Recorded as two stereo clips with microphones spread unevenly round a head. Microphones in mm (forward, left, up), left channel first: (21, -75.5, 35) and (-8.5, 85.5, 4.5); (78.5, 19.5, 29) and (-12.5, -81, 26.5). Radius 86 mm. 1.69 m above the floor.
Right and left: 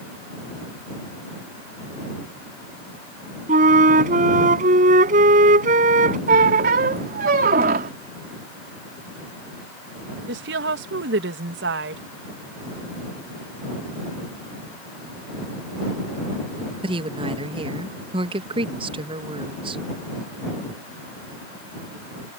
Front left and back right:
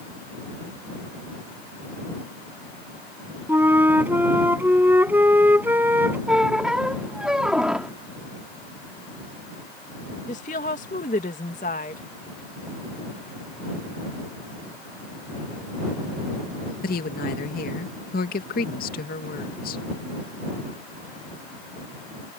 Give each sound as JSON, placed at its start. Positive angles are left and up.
{"t": 3.5, "sound": "a flute", "azimuth_deg": 150}
{"t": 6.3, "sound": "a squeak", "azimuth_deg": 140}
{"t": 10.3, "sound": "a woman speaking", "azimuth_deg": 95}
{"t": 16.8, "sound": "a woman speaking", "azimuth_deg": 40}